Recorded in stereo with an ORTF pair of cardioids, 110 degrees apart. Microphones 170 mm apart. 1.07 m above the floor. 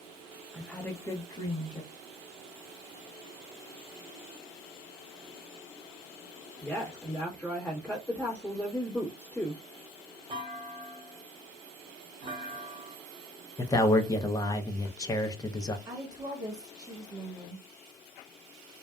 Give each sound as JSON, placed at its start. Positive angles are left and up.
{"t": 0.5, "sound": "a woman speaking", "azimuth_deg": -5, "distance_m": 0.6}
{"t": 6.6, "sound": "a woman speaking", "azimuth_deg": 10, "distance_m": 1.2}
{"t": 10.3, "sound": "a clunk", "azimuth_deg": -35, "distance_m": 1.0}
{"t": 13.6, "sound": "a man speaking", "azimuth_deg": 20, "distance_m": 0.6}
{"t": 15.9, "sound": "a woman speaking", "azimuth_deg": -20, "distance_m": 1.3}